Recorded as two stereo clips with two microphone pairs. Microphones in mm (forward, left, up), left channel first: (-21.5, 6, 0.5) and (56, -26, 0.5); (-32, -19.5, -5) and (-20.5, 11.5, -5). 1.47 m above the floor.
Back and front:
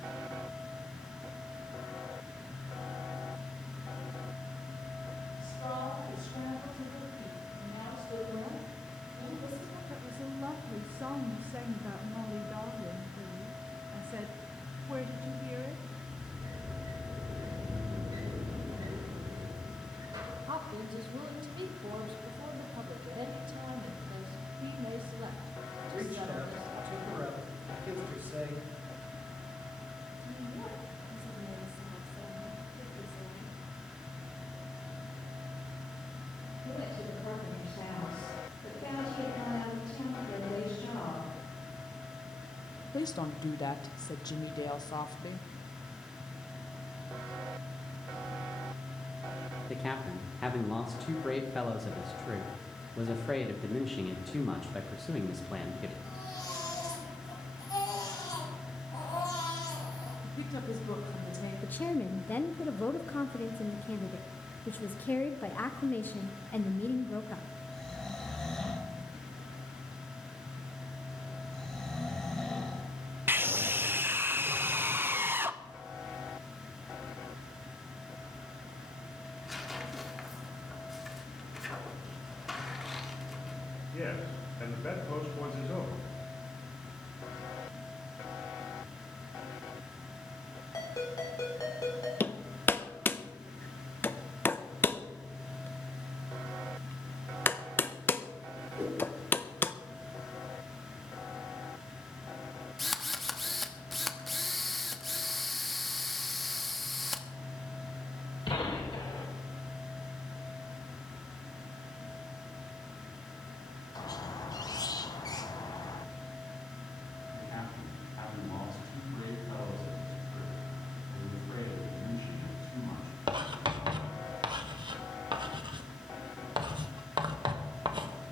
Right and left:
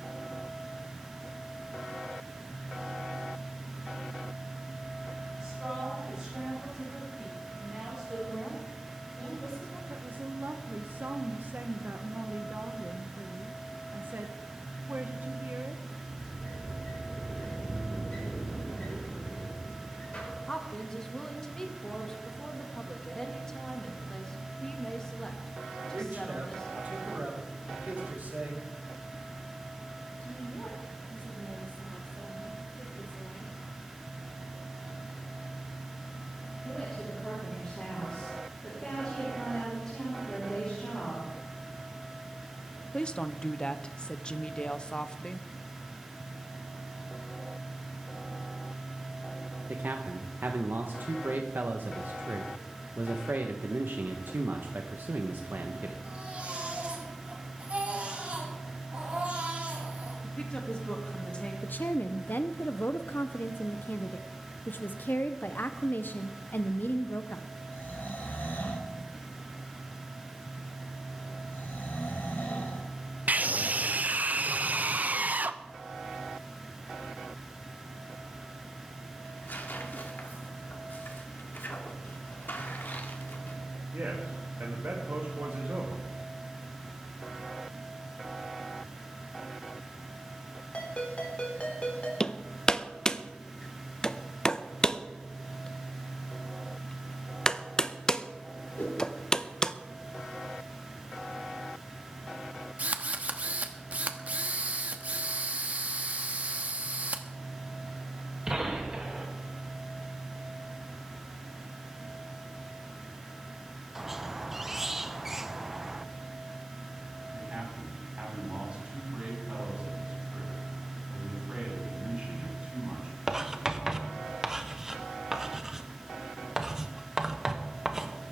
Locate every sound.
5.3 s a woman speaking: 150° left, 8 m
8.3 s a woman speaking: 35° right, 7.5 m
9.9 s a woman speaking: 45° left, 0.9 m
16.0 s a sliding door: 55° right, 5 m
20.5 s a woman speaking: 40° right, 2 m
25.8 s a man speaking: 45° left, 4 m
30.2 s a woman speaking: 145° right, 3.5 m
36.6 s a woman speaking: straight behind, 4 m
42.9 s a woman speaking: 170° right, 0.8 m
49.7 s a man speaking: 65° left, 1.1 m
56.0 s a baby crying: 125° left, 6.5 m
60.2 s a woman speaking: 165° right, 2.5 m
61.6 s a woman speaking: 135° right, 0.6 m
67.7 s snoring: 120° right, 2.5 m
73.3 s a scream: 35° left, 0.7 m
79.2 s tearing paper: 110° right, 1.9 m
83.9 s a man speaking: 85° left, 2.0 m
90.7 s a ringtone: 160° right, 3 m
92.2 s hammering: 160° right, 0.6 m
98.8 s a whoosh: 85° right, 5.5 m
102.8 s a drill: 70° left, 1.1 m
108.5 s a gunshot: 145° left, 2.5 m
114.0 s a squeak: 150° left, 0.6 m
117.3 s a man speaking: 125° left, 8 m
123.3 s writing: 5° right, 1.1 m